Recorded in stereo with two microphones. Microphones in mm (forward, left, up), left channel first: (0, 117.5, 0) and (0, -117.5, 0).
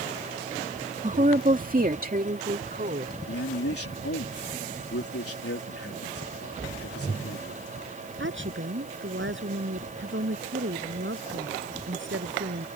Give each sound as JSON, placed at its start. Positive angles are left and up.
{"t": 1.0, "sound": "a woman speaking", "side_deg": -30}
{"t": 3.3, "sound": "a man speaking", "side_deg": 70}
{"t": 8.2, "sound": "a woman speaking", "side_deg": -55}